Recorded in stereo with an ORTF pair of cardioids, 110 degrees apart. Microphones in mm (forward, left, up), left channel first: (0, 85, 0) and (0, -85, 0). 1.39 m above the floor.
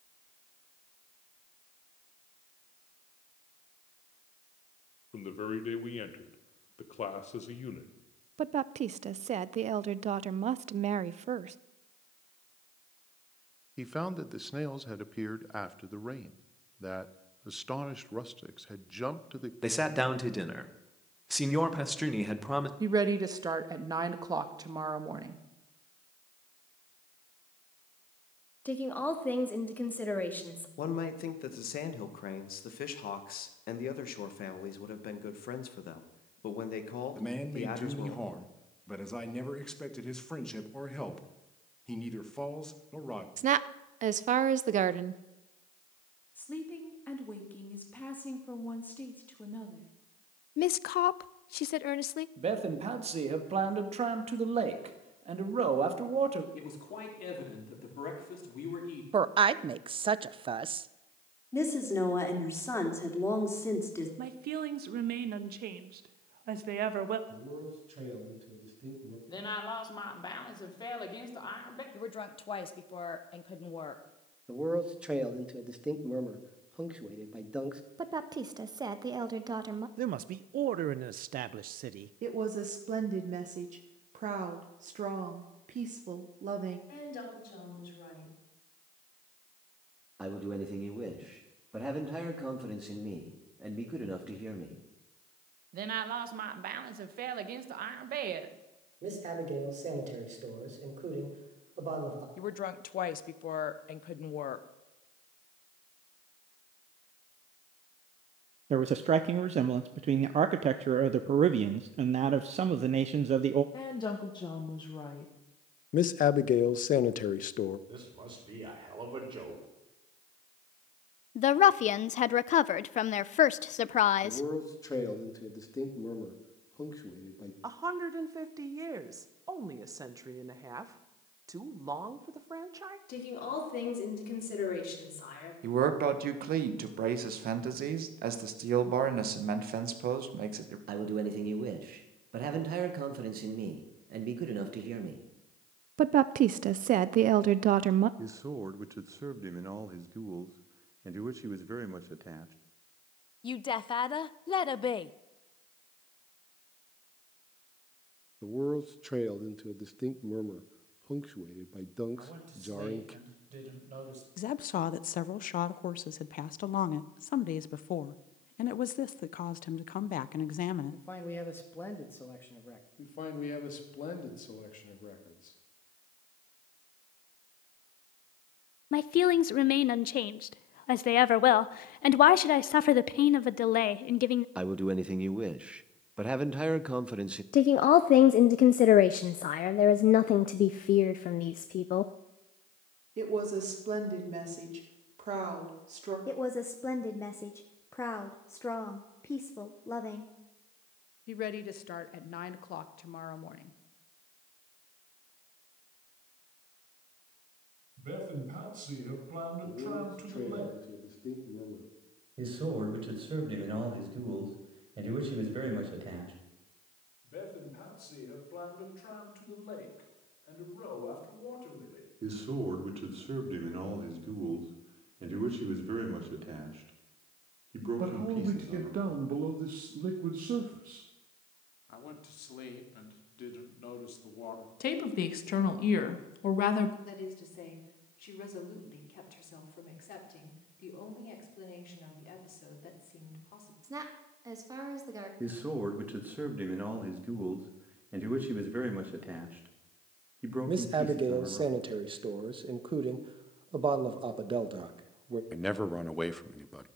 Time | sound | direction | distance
5.1 | a man speaking | 45° left | 1.6 m
8.4 | a woman speaking | 45° right | 0.6 m
13.8 | a man speaking | straight ahead | 0.8 m
19.6 | a man speaking | straight ahead | 1.4 m
22.8 | a woman speaking | 25° right | 1.4 m
28.6 | a woman speaking | 10° left | 2 m
30.8 | a man speaking | 65° left | 1.7 m
37.1 | a man speaking | 5° left | 1.7 m
43.4 | a woman speaking | 50° right | 0.7 m
46.4 | a woman speaking | 10° left | 3 m
50.6 | a woman speaking | 65° left | 0.5 m
52.4 | a man speaking | 40° right | 2.0 m
56.5 | a man speaking | 60° left | 4.5 m
59.1 | a woman speaking | 30° right | 0.7 m
61.5 | a woman speaking | 15° left | 3.5 m
64.2 | a woman speaking | 65° right | 1.4 m
67.3 | a man speaking | 45° right | 5 m
69.3 | a woman speaking | 25° left | 3 m
71.9 | a woman speaking | 35° left | 1.3 m
74.5 | a man speaking | 5° right | 1.9 m
78.0 | a woman speaking | 25° right | 1.3 m
80.0 | a man speaking | 55° right | 0.6 m
82.2 | a woman speaking | 50° right | 1.3 m
86.9 | a woman speaking | 60° left | 6 m
90.2 | a man speaking | 10° right | 2 m
95.7 | a woman speaking | 60° right | 1.6 m
99.0 | a man speaking | 45° right | 5.5 m
102.4 | a woman speaking | 60° left | 1.0 m
108.7 | a man speaking | 40° right | 0.7 m
113.7 | a woman speaking | 25° left | 1.5 m
115.9 | a man speaking | 55° left | 0.9 m
117.9 | a man speaking | 35° right | 4.5 m
121.3 | a woman speaking | 50° left | 0.5 m
124.2 | a man speaking | 20° left | 2 m
127.6 | a woman speaking | 20° right | 1.3 m
133.1 | a woman speaking | 60° left | 4.5 m
135.6 | a man speaking | 65° right | 1.6 m
140.9 | a man speaking | 60° right | 1.6 m
146.0 | a woman speaking | 55° right | 0.5 m
148.2 | a man speaking | 20° right | 1.0 m
153.4 | a woman speaking | 30° left | 0.6 m
158.4 | a man speaking | straight ahead | 0.5 m
162.2 | a man speaking | 50° right | 5.5 m
164.4 | a woman speaking | 55° left | 0.7 m
170.9 | a man speaking | 15° left | 1.8 m
173.0 | a man speaking | 50° left | 3 m
178.9 | a woman speaking | 60° left | 0.6 m
184.6 | a man speaking | 5° right | 0.6 m
187.5 | a woman speaking | 55° left | 0.6 m
193.2 | a woman speaking | 45° right | 4 m
196.3 | a woman speaking | 15° left | 1.1 m
201.3 | a woman speaking | 70° left | 1.2 m
208.0 | a man speaking | 55° right | 6.5 m
209.6 | a man speaking | 55° left | 2.5 m
212.4 | a man speaking | 30° right | 4.5 m
217.2 | a man speaking | 70° left | 5.5 m
222.2 | a man speaking | 35° right | 3.5 m
228.0 | a man speaking | 55° right | 1.8 m
231.9 | a man speaking | 70° left | 3 m
234.8 | a woman speaking | 60° left | 1.7 m
237.0 | a woman speaking | 60° left | 4.5 m
243.8 | a woman speaking | 20° right | 3.5 m
245.4 | a man speaking | 10° right | 2.5 m
250.7 | a man speaking | 30° right | 1.6 m
255.5 | a man speaking | straight ahead | 0.9 m